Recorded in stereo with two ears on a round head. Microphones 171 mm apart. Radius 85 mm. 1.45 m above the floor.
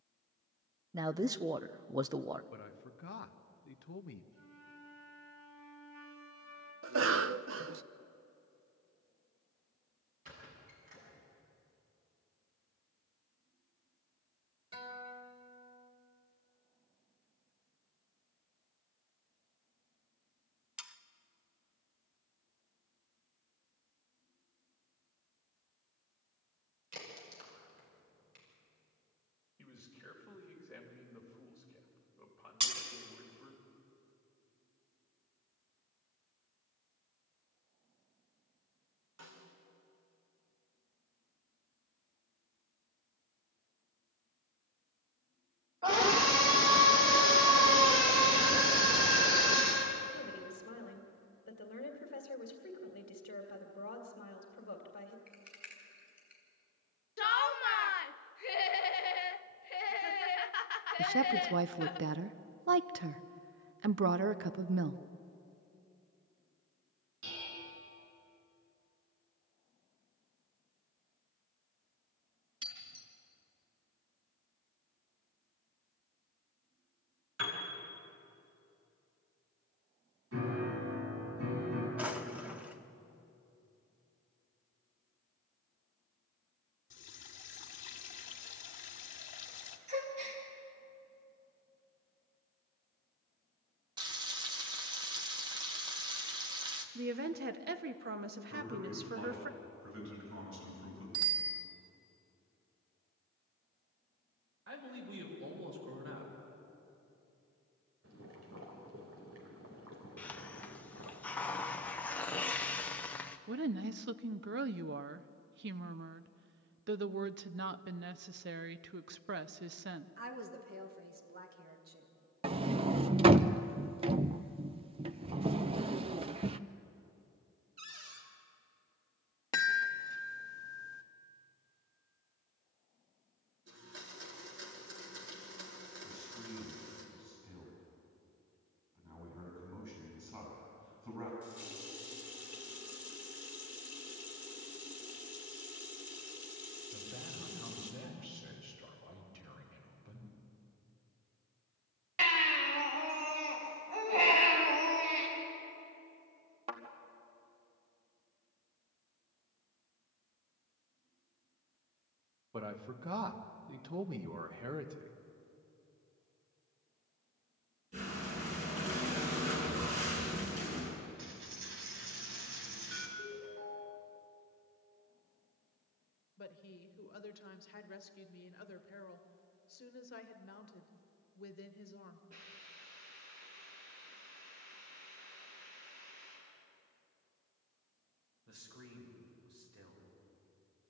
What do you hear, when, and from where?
0.9 s a man speaking: 20° right (ahead or behind), 0.5 m
2.5 s a man speaking: 60° left (ahead or behind), 0.7 m
4.3 s a flute: 80° right, 4.5 m
6.8 s a cough: 75° right (ahead or behind), 0.7 m
10.2 s a squeak: 45° right (ahead or behind), 6.5 m
14.7 s a guitar: 30° right (ahead or behind), 3 m
20.8 s sawing: 5° right (ahead or behind), 0.7 m
26.9 s a crack: 50° right (ahead or behind), 5.5 m
29.6 s a man speaking: 5° right (ahead or behind), 3 m
32.6 s breaking glass: 30° right (ahead or behind), 3.5 m
39.2 s a snare drum: 75° right (ahead or behind), 4 m
45.8 s a scream: 30° right (ahead or behind), 3.5 m
50.1 s a woman speaking: 55° left (ahead or behind), 2 m
55.3 s a rattle: 5° right (ahead or behind), 4 m
57.2 s laughter: 50° left (ahead or behind), 0.6 m
61.0 s a woman speaking: 65° right (ahead or behind), 0.5 m
67.2 s dishes clattering: 75° right (ahead or behind), 8.5 m
72.6 s breaking glass: 30° right (ahead or behind), 3.5 m
77.4 s a piano: 75° right (ahead or behind), 5 m
80.3 s a piano: 85° right, 8.5 m
82.0 s a drawer: 10° right (ahead or behind), 1.0 m
86.9 s a running tap: 45° left (ahead or behind), 2 m
89.9 s a gasp: 40° right (ahead or behind), 2.5 m
94.0 s frying: 25° right (ahead or behind), 1.5 m
97.0 s a woman speaking: 55° right (ahead or behind), 1.1 m
98.5 s a man speaking: 85° right, 10 m
101.1 s a bicycle bell: 25° right (ahead or behind), 2.5 m
104.7 s a man speaking: 70° right (ahead or behind), 5 m
108.0 s boiling: 80° right, 3.5 m
110.2 s a hiss: 5° left (ahead or behind), 0.8 m
113.5 s a woman speaking: 60° right (ahead or behind), 0.7 m
120.2 s a woman speaking: 50° right (ahead or behind), 2.0 m
122.4 s a sliding door: 30° right (ahead or behind), 0.5 m
127.8 s a cupboard door: 40° right (ahead or behind), 3.5 m
129.5 s a chime: 20° left (ahead or behind), 1.3 m
133.7 s a blender: 70° right (ahead or behind), 4 m
136.0 s a man speaking: 15° right (ahead or behind), 7 m
141.4 s a running tap: 10° right (ahead or behind), 3 m
146.9 s a man speaking: 75° right (ahead or behind), 5.5 m
152.2 s a baby crying: 40° right (ahead or behind), 4 m
156.7 s a thud: 30° right (ahead or behind), 1.8 m
162.5 s a man speaking: 25° right (ahead or behind), 1.2 m
167.9 s breathing: 40° right (ahead or behind), 7 m
171.2 s a dropped coin: 70° right (ahead or behind), 3.5 m
173.2 s a ringtone: 75° right (ahead or behind), 6 m
176.4 s a woman speaking: 55° left (ahead or behind), 1.4 m
182.3 s a hiss: 45° right (ahead or behind), 8 m
188.5 s a man speaking: 75° right (ahead or behind), 5.5 m